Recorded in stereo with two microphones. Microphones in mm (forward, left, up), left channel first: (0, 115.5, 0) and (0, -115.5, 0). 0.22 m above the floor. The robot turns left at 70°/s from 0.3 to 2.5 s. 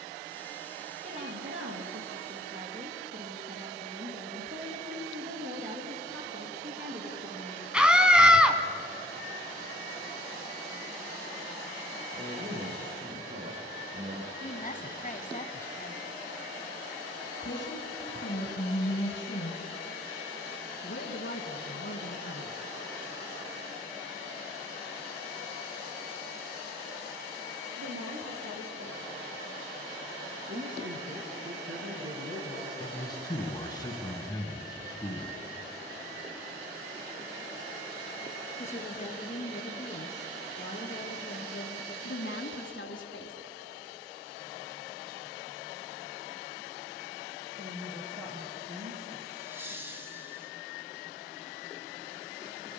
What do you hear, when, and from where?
1.0 s a woman speaking: 30° right, 4.5 m; by 7.6 s 130° right, 4.5 m
7.7 s a scream: 5° right (ahead or behind), 1.8 m
12.1 s a man speaking: 35° right (ahead or behind), 7.5 m
14.4 s a woman speaking: 35° left (ahead or behind), 1.3 m
17.4 s a woman speaking: 50° left (ahead or behind), 2.5 m
20.8 s a man speaking: 50° left (ahead or behind), 2.5 m
27.8 s a woman speaking: 70° right (ahead or behind), 5 m
30.5 s a man speaking: 55° right (ahead or behind), 2.5 m
32.8 s a man speaking: 15° left (ahead or behind), 1.5 m
38.6 s a woman speaking: 30° left (ahead or behind), 3.5 m
42.0 s a woman speaking: 55° left (ahead or behind), 2 m
47.6 s a woman speaking: 60° right (ahead or behind), 4.5 m
49.3 s laughter: 10° right (ahead or behind), 1.3 m